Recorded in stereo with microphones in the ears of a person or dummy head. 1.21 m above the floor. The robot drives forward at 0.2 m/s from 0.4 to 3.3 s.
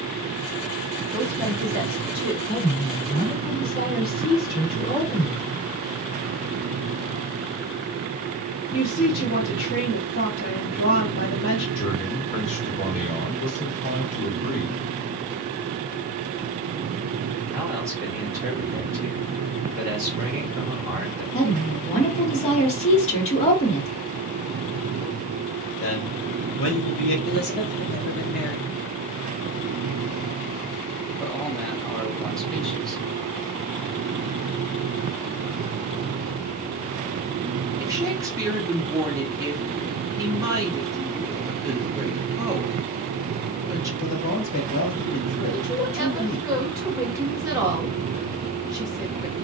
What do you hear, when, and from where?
1.1 s a woman speaking: 15° right (ahead or behind), 0.6 m; by 2.4 s 10° right (ahead or behind), 0.8 m
2.5 s a woman speaking: 45° left (ahead or behind), 1.4 m; by 5.4 s 40° left (ahead or behind), 1.6 m
8.7 s a woman speaking: 30° left (ahead or behind), 1.1 m
11.8 s a man speaking: 35° left (ahead or behind), 1.4 m
17.5 s a man speaking: 15° right (ahead or behind), 1.2 m
21.3 s a woman speaking: 40° left (ahead or behind), 1.2 m
25.8 s a man speaking: 60° left (ahead or behind), 0.9 m
27.3 s a woman speaking: 50° left (ahead or behind), 0.8 m
31.2 s a man speaking: 5° left (ahead or behind), 0.7 m
37.8 s a woman speaking: 15° right (ahead or behind), 0.7 m
44.0 s a man speaking: 80° left, 1.1 m
45.5 s a woman speaking: 15° right (ahead or behind), 0.8 m